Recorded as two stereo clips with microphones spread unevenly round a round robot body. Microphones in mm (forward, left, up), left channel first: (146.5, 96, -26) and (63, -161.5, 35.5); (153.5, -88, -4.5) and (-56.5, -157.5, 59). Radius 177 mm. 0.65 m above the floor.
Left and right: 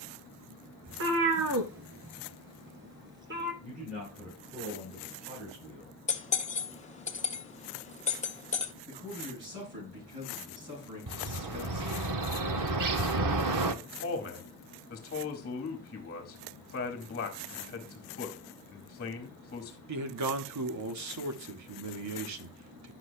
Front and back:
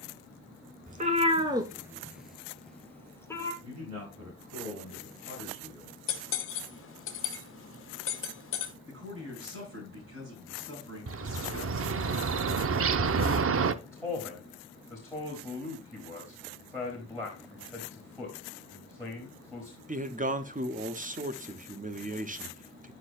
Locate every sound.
0.9 s a cat meowing: 130° right, 1.0 m; by 3.5 s 65° right, 1.8 m
3.6 s a man speaking: straight behind, 5.5 m
6.1 s cutlery clinking: 10° left, 1.2 m
8.9 s a man speaking: 145° right, 5.5 m
11.1 s a bird: 135° right, 0.5 m
13.8 s a man speaking: 95° left, 1.2 m
19.9 s a man speaking: 100° right, 1.0 m